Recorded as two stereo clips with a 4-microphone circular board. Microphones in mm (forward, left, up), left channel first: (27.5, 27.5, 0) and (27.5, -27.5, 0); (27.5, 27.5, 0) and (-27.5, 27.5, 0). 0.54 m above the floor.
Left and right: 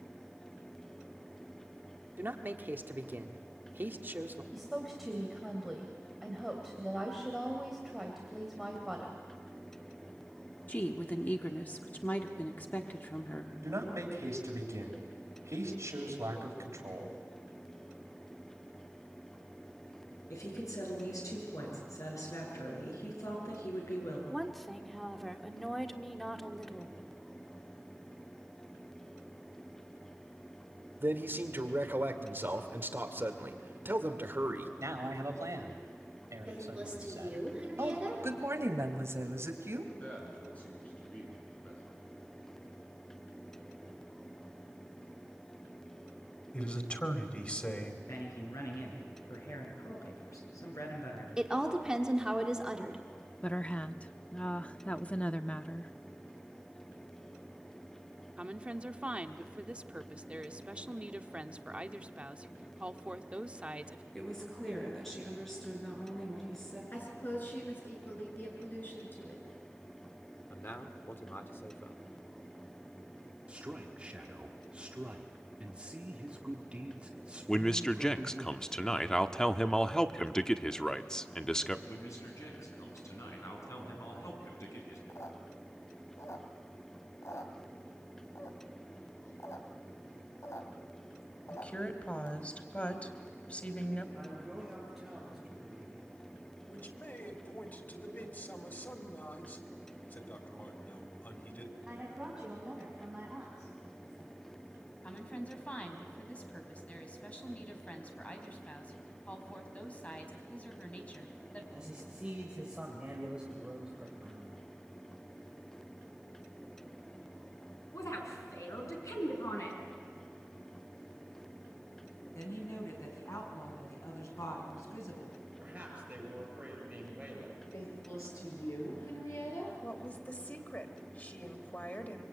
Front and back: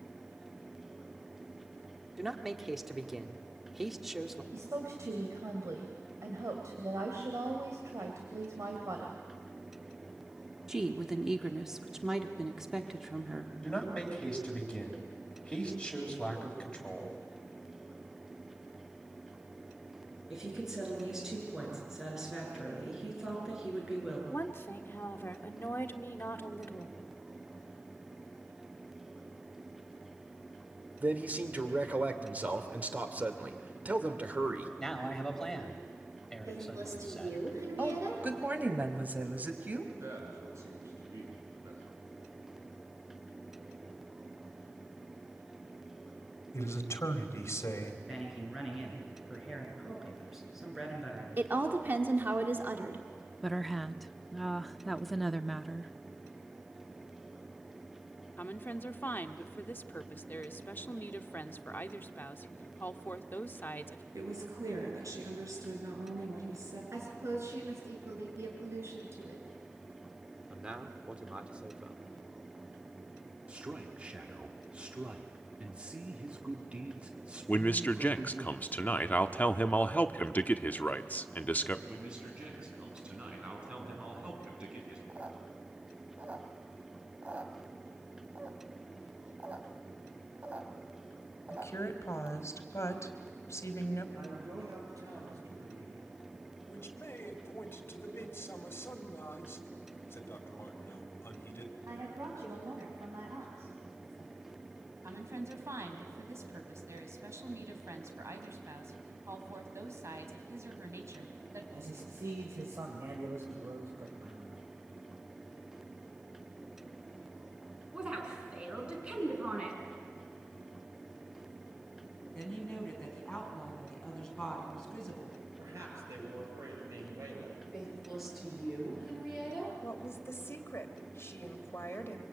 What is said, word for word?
Do not make haste to begin. Haste shows life. He spoke to me kindly and hoped that I should always try to please my father. She, with an eagerness which might have been expected from her. Do not make haste to begin. Haste shows lack of control. If he could settle these two points satisfactorily, he thought that he would be willing. One thing, however, annoyed me not a little. Then he seemed to recollect himself and stopped suddenly. Tell them to hurry. Now I have a plan. You? Oh, good morning, mademoiselle. Is it you? It was eternity, say. Banking, running in. Her hair and curl papers. Some bread and butter. It all depends on how it is uttered. But her hand. Ah, that was another matter. Common friends are fine, but for this purpose there is special need of friends for either spouse who can call forth those sides. It was clear that she understood not only what he said. I suppose she must equally be a pollution to it. And now, what am I to say further? Strike, Shadow, strike, and see his good deeds. When Mister Jenks comes tonight, I'll tell him I'll help him to get his rights and discover. When Mister Jenks comes tonight, I'll tell him I'll help him to get his rights. The curate paused, but, perceiving no... Which may point to the midsummer sunrise, said Doctor Martineau, unheeded. I have brought you a letter from my house. Common friends are fine, but for this purpose there is special need of friends for either spouse who can call forth those sides of his or her nature that... As he succeeds his son Annulus and grows great. Without fail, depend upon it. Then he noted that the outline of the other's body was visible. Perhaps they were afraid of being waylaid. Faithless to you, Henrietta? What was the secret? She inquired in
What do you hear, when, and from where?
2.2 s a man speaking: 95° right, 1.6 m
4.5 s a woman speaking: straight behind, 2.5 m
10.7 s a woman speaking: 110° left, 1.2 m
13.6 s a man speaking: 85° right, 3.5 m
20.3 s a woman speaking: 100° left, 8.5 m
24.3 s a woman speaking: 5° left, 1.6 m
31.0 s a man speaking: 125° right, 2 m
34.8 s a man speaking: 80° right, 3 m
36.5 s a woman speaking: 165° right, 9.5 m
37.8 s a woman speaking: 120° right, 3 m
40.0 s a man speaking: 155° left, 8 m
46.5 s a man speaking: 25° left, 2.5 m
48.1 s a man speaking: 95° left, 6 m
51.4 s a woman speaking: 160° right, 1.4 m
53.4 s a woman speaking: 90° left, 0.6 m
58.4 s a woman speaking: 30° right, 1.0 m
64.1 s a woman speaking: 175° left, 7.5 m
66.9 s a woman speaking: 145° left, 6.5 m
70.5 s a man speaking: 115° left, 1.4 m
73.5 s a man speaking: 135° right, 1.3 m
77.5 s a man speaking: 20° left, 0.9 m
81.9 s a man speaking: 110° left, 7 m
85.1 s a squeak: 120° left, 2.5 m
91.5 s a woman speaking: 25° left, 2.5 m
94.2 s a man speaking: straight behind, 9.5 m
96.7 s a man speaking: 40° left, 3 m
101.9 s a woman speaking: 165° right, 4 m
105.0 s a woman speaking: 155° left, 3.5 m
111.7 s a man speaking: 160° right, 2.5 m
117.9 s a woman speaking: 110° left, 6 m
122.3 s a woman speaking: 80° left, 6 m
125.6 s a woman speaking: 155° right, 8.5 m
127.7 s a woman speaking: 95° left, 9.5 m
129.8 s a woman speaking: 35° left, 2.5 m